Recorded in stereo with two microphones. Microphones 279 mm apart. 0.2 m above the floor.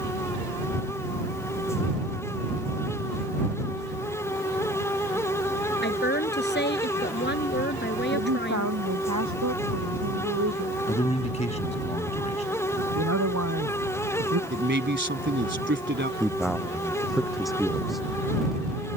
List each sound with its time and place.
5.8 s a woman speaking: 40° left (ahead or behind)
8.1 s a man speaking: 80° right
10.9 s a man speaking: 25° left (ahead or behind)
12.7 s a man speaking: 80° right
14.5 s a man speaking: 40° right (ahead or behind)
16.2 s a man speaking: centre (ahead or behind)